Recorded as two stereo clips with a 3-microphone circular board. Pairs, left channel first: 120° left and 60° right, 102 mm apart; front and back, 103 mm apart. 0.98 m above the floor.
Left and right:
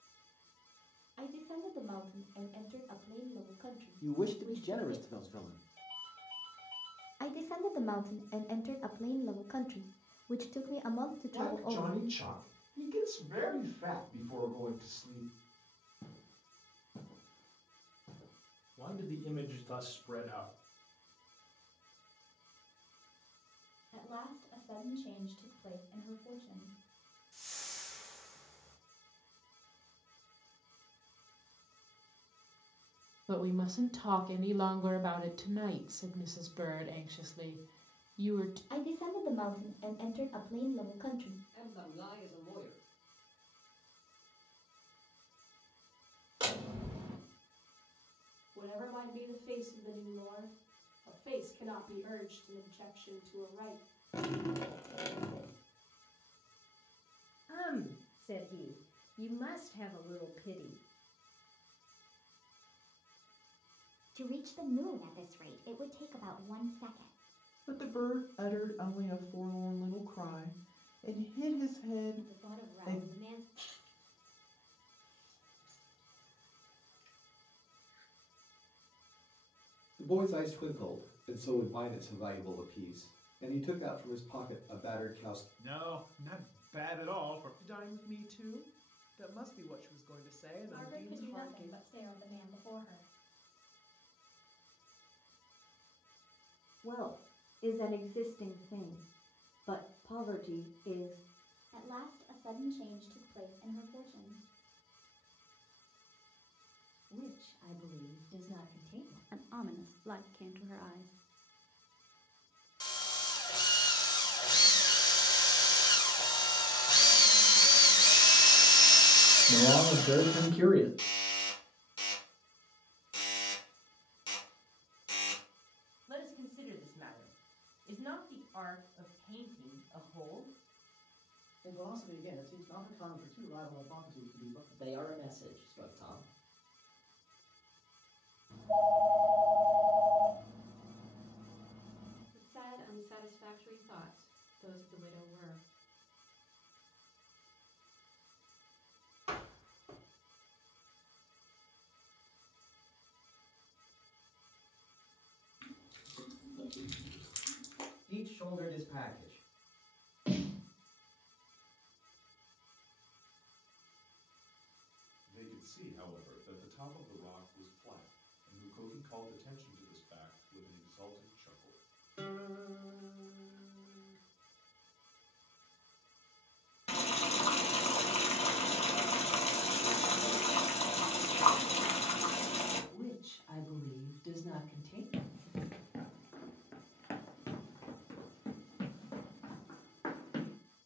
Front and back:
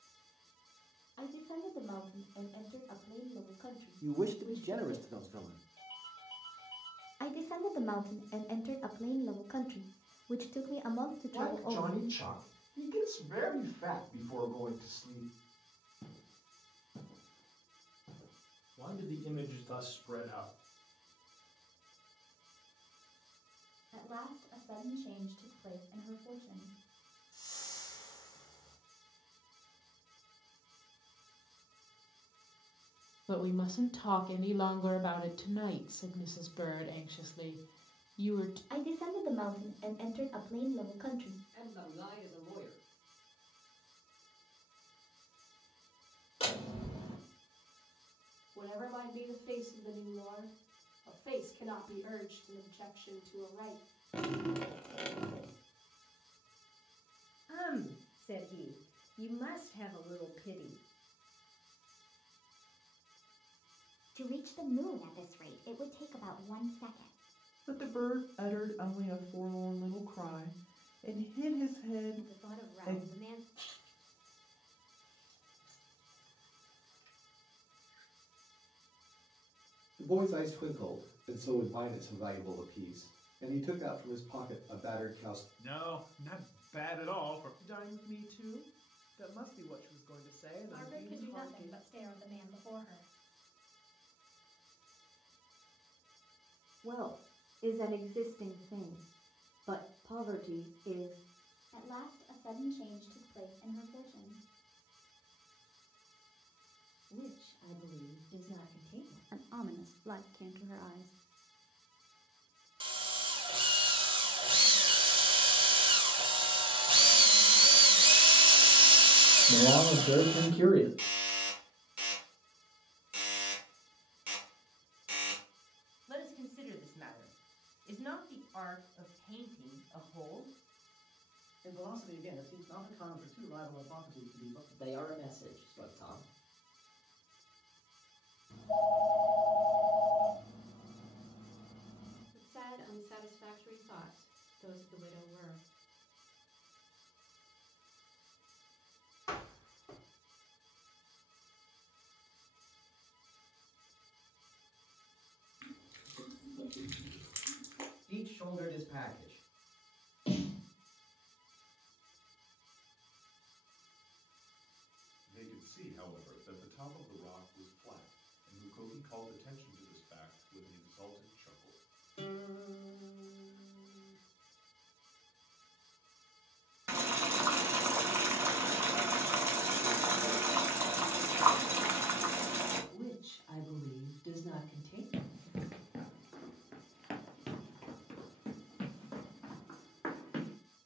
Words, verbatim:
I descended the mountain and entered a plain-level country. You wish to be generous to those villains. I descended the mountain and entered a plain-level country, which took me a month to travel like over. Johnny Chuck, he gets very fat before going to sleep. Why did the image thus spread out? At last, a sudden change took place in her fortune. "But we mustn't talk any longer about it tonight," said Missus Bird anxiously. "You were t- I descended the mountain and entered a plain-level country. M. Lai is a lawyer. Whatever might be the face of the new lord, a face cannot be urged in objection to a right." Um, said he, you must have a little pity. To reach the moon at this rate, it would take about one second. But the bird uttered only a forlorn little cry and hid his head. At the thought of Ralph, ag- the man's... The boy's eyes twinkled, and so would mine so valuable a piece, and he took out from his pocket a battered cow's... No, not bad at all for... To dine with me, too? That must be what she was going to say, and Margaret could do nothing but stare at the man before her. Wealth is an existing thing, but poverty is... At last, a sudden change took place in her fortune. Which, I believe, does not contain one. An ominous light came to her eyes. Morale observed and curious. Let us consider this matter. Is not the art of painting a whole? In velocity, again, it seems not uncommon for two rival hypotheses to be... They are a message, spoke Tom. But sad, unsatisfactory thoughts, those of the widow were. Each shouldered his package. They could see, however, that the top of the rock was flat, and Mukoki called attention to this fact with an exultant chuckle. Which, I believe, does not contain...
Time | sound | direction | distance
1.2 | a woman speaking | 45° right | 1.2 m
4.0 | a man speaking | 140° left | 0.5 m
5.8 | a ringtone | 45° right | 2 m
7.2 | a woman speaking | 60° left | 0.6 m
11.3 | a man speaking | 45° right | 2.5 m
16.0 | footsteps | 70° left | 1.2 m
18.8 | a man speaking | 65° left | 1.1 m
23.9 | a woman speaking | 125° left | 1.3 m
27.3 | a whoosh | 35° left | 0.7 m
33.3 | a woman speaking | 25° right | 0.6 m
38.7 | a woman speaking | 85° left | 1.6 m
41.5 | a man speaking | 100° left | 1.5 m
46.4 | a door slam | 20° right | 1.9 m
48.5 | a woman speaking | 50° right | 3 m
54.1 | dripping | 75° left | 0.6 m
57.5 | a woman speaking | 65° left | 0.6 m
64.2 | a woman speaking | 40° right | 0.6 m
67.7 | a woman speaking | 70° left | 0.8 m
72.2 | a woman speaking | 80° right | 1.0 m
73.5 | a splash | 40° right | 2 m
80.0 | a man speaking | 130° left | 2 m
85.6 | a man speaking | 55° right | 0.6 m
87.6 | a woman speaking | 40° left | 0.7 m
90.7 | a woman speaking | 90° left | 1.2 m
96.8 | a woman speaking | 125° left | 0.6 m
101.7 | a woman speaking | 45° right | 2.5 m
107.1 | a woman speaking | 15° right | 1.4 m
109.3 | a woman speaking | 125° right | 0.5 m
112.8 | a drill | 155° left | 0.6 m
119.5 | a man speaking | 20° left | 1.2 m
121.0 | a doorbell | 110° left | 1.5 m
126.1 | a man speaking | 95° right | 1.2 m
131.6 | a man speaking | 75° left | 1.7 m
134.7 | a man speaking | 50° right | 1.5 m
138.5 | a phone ringing | 10° right | 1.1 m
142.3 | a woman speaking | 90° right | 0.9 m
149.3 | a door slam | 60° right | 1.8 m
155.6 | crushing | 120° left | 1.3 m
158.1 | a man speaking | 70° left | 2.5 m
160.3 | a snare drum | 15° left | 0.8 m
165.3 | a man speaking | 75° right | 1.8 m
172.2 | a guitar | 15° left | 1.3 m
176.9 | boiling | 115° left | 0.7 m
182.9 | a woman speaking | 60° left | 1.6 m
185.1 | running footsteps | 120° right | 1.0 m